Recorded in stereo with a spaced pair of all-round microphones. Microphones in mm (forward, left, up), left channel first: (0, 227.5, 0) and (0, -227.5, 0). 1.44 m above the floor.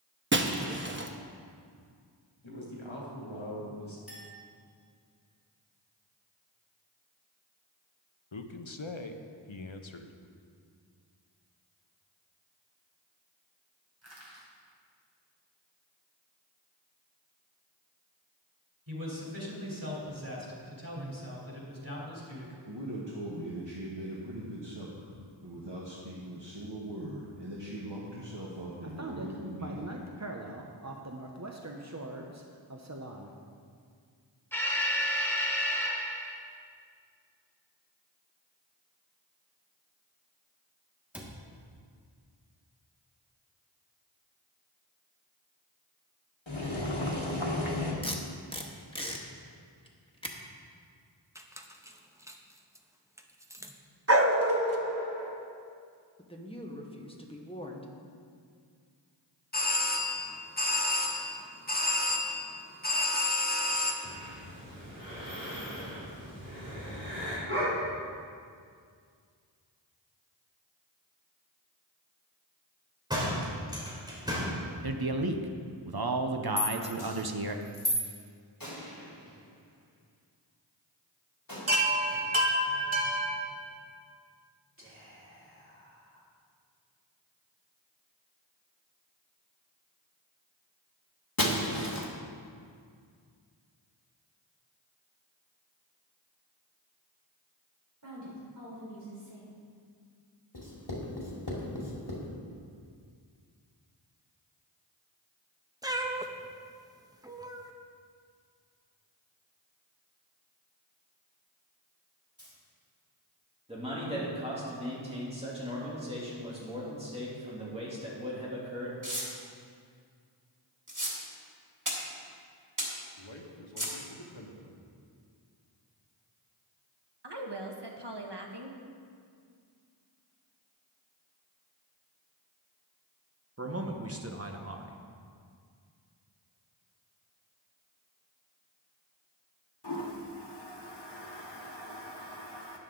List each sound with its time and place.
0.3 s breaking glass: 25° right (ahead or behind), 0.8 m
2.4 s a man speaking: 85° left, 2.5 m
4.1 s a clink: 55° left (ahead or behind), 4 m
8.3 s a man speaking: 80° left, 0.9 m
14.0 s crushing: 75° right (ahead or behind), 3.5 m
18.9 s a man speaking: 45° right (ahead or behind), 3 m
22.7 s a man speaking: 65° right (ahead or behind), 1.3 m
28.8 s a man speaking: 35° right (ahead or behind), 0.8 m
34.5 s an alarm: 5° left (ahead or behind), 1.1 m
41.1 s a cupboard door: 5° right (ahead or behind), 1.3 m
46.5 s boiling: 80° left, 1.7 m
48.0 s tape being pulled: 10° left (ahead or behind), 1.0 m
51.4 s a squeak: 5° right (ahead or behind), 0.7 m
54.1 s a dog barking: 30° right (ahead or behind), 0.9 m
56.2 s a woman speaking: 10° left (ahead or behind), 1.2 m
59.5 s a doorbell: 20° left (ahead or behind), 0.9 m
64.0 s breathing: 25° right (ahead or behind), 5 m
67.5 s a dog barking: 25° right (ahead or behind), 4.5 m
73.1 s a door slam: 10° right (ahead or behind), 3 m
74.8 s a man speaking: 55° right (ahead or behind), 0.7 m
76.6 s a rattle: 70° left (ahead or behind), 4 m
78.6 s a gunshot: 45° left (ahead or behind), 4.5 m
81.7 s a chime: 80° right, 2 m
84.8 s whispering: 30° right (ahead or behind), 4 m
91.4 s breaking glass: 50° left (ahead or behind), 1.7 m
98.0 s a woman speaking: 45° right (ahead or behind), 4.5 m
100.5 s writing: 60° left (ahead or behind), 2 m
105.8 s a cat meowing: 10° right (ahead or behind), 0.6 m
112.4 s a dropped coin: 55° left (ahead or behind), 5 m
113.7 s a man speaking: 15° right (ahead or behind), 3 m
119.0 s tearing paper: 40° right (ahead or behind), 2 m
123.2 s a man speaking: 75° left (ahead or behind), 1.4 m
127.2 s a woman speaking: 60° right (ahead or behind), 1.3 m
133.6 s a man speaking: 30° right (ahead or behind), 1.1 m
139.8 s a toilet flushing: 60° left (ahead or behind), 1.3 m